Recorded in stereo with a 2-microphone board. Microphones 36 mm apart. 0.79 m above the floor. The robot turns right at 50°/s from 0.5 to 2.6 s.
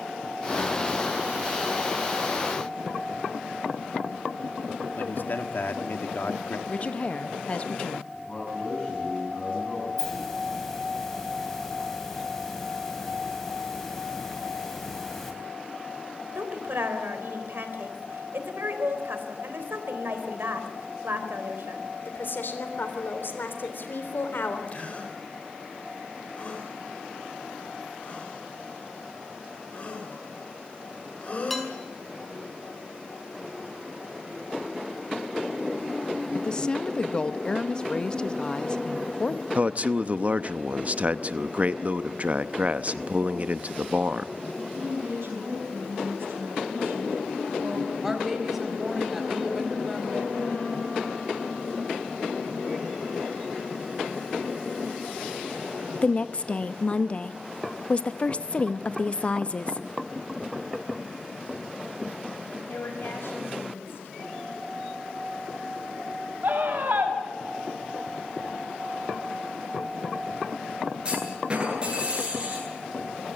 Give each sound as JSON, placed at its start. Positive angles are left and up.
{"t": 5.0, "sound": "a man speaking", "side_deg": 60, "distance_m": 2.0}
{"t": 6.7, "sound": "a woman speaking", "side_deg": 40, "distance_m": 1.1}
{"t": 8.1, "sound": "a man speaking", "side_deg": 20, "distance_m": 8.0}
{"t": 10.0, "sound": "a hiss", "side_deg": 5, "distance_m": 4.5}
{"t": 16.4, "sound": "a woman speaking", "side_deg": -80, "distance_m": 3.5}
{"t": 22.1, "sound": "a woman speaking", "side_deg": 70, "distance_m": 3.5}
{"t": 24.7, "sound": "a gasp", "side_deg": 40, "distance_m": 4.5}
{"t": 31.5, "sound": "dishes clattering", "side_deg": 5, "distance_m": 4.0}
{"t": 36.4, "sound": "a woman speaking", "side_deg": 25, "distance_m": 0.9}
{"t": 39.5, "sound": "a man speaking", "side_deg": -40, "distance_m": 0.8}
{"t": 44.7, "sound": "a woman speaking", "side_deg": -85, "distance_m": 4.5}
{"t": 48.0, "sound": "a woman speaking", "side_deg": -10, "distance_m": 4.0}
{"t": 50.4, "sound": "a piano", "side_deg": 65, "distance_m": 7.0}
{"t": 56.0, "sound": "a woman speaking", "side_deg": 35, "distance_m": 0.9}
{"t": 62.7, "sound": "a woman speaking", "side_deg": 80, "distance_m": 6.0}
{"t": 66.4, "sound": "a scream", "side_deg": -60, "distance_m": 2.0}
{"t": 71.0, "sound": "a clunk", "side_deg": -35, "distance_m": 10.0}